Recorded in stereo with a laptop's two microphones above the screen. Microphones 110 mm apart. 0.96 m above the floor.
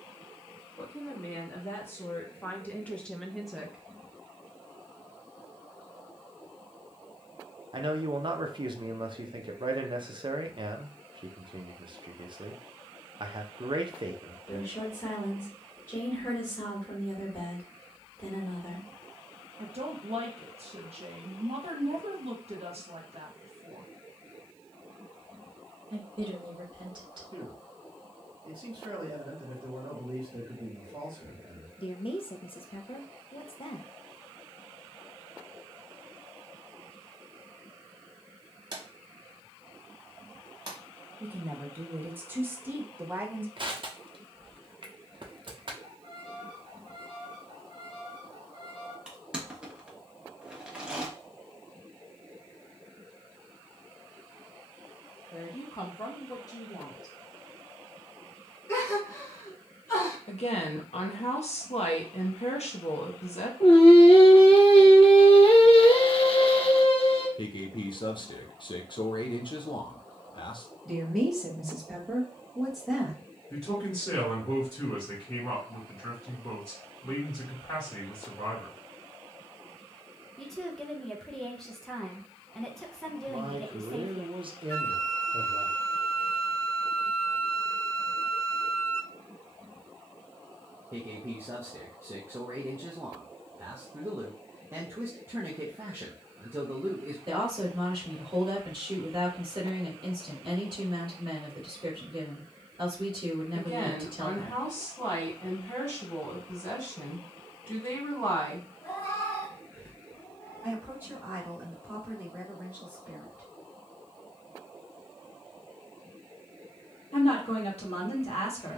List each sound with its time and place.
0.8 s a woman speaking: 20° left (ahead or behind), 1.4 m; by 3.9 s 10° right (ahead or behind), 0.6 m
7.7 s a man speaking: 50° right (ahead or behind), 0.6 m
14.5 s a woman speaking: 20° left (ahead or behind), 1.7 m
19.6 s a woman speaking: 70° right (ahead or behind), 1.0 m
25.9 s a woman speaking: 45° right (ahead or behind), 1.1 m
27.3 s a man speaking: 45° right (ahead or behind), 1.3 m
31.8 s a woman speaking: 55° left (ahead or behind), 0.7 m
38.7 s a drawer: 40° right (ahead or behind), 1.1 m
41.2 s a woman speaking: 20° right (ahead or behind), 0.9 m
43.6 s crushing: 45° right (ahead or behind), 0.6 m
45.8 s a violin: 40° right (ahead or behind), 1.9 m
49.1 s crushing: 10° right (ahead or behind), 0.9 m
55.3 s a woman speaking: 35° left (ahead or behind), 0.9 m
58.7 s a gasp: 25° left (ahead or behind), 1.6 m
60.3 s a woman speaking: 75° left (ahead or behind), 0.8 m
63.6 s singing: 55° left (ahead or behind), 0.7 m
67.4 s a man speaking: 45° left (ahead or behind), 0.5 m
70.8 s a woman speaking: centre (ahead or behind), 1.1 m
73.5 s a man speaking: 35° left (ahead or behind), 1.6 m
80.4 s a woman speaking: 5° left (ahead or behind), 0.5 m
83.3 s a man speaking: 50° right (ahead or behind), 0.7 m
84.7 s a flute: 20° left (ahead or behind), 0.6 m
90.9 s a man speaking: 20° right (ahead or behind), 0.5 m
97.3 s a woman speaking: 45° right (ahead or behind), 1.8 m
103.5 s a woman speaking: 15° left (ahead or behind), 1.8 m
108.8 s a cat meowing: 25° left (ahead or behind), 1.9 m
110.6 s a woman speaking: 20° right (ahead or behind), 1.6 m
117.1 s a woman speaking: 70° left (ahead or behind), 1.1 m